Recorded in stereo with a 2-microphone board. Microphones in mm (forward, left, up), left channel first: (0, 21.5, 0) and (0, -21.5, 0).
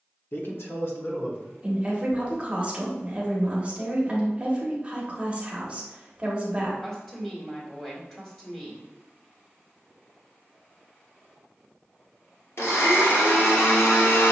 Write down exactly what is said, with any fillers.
In every public hostel, in every monastery, and in every high class house, there was a bat. Trust to me, my boy, trust to me.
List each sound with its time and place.
0.3 s a man speaking: 50° left (ahead or behind), 0.9 m; by 1.5 s 60° left (ahead or behind), 2.5 m
1.6 s a woman speaking: 30° right (ahead or behind), 1.2 m
6.8 s a woman speaking: 20° left (ahead or behind), 1.9 m
12.6 s a blender: 70° left (ahead or behind), 1.8 m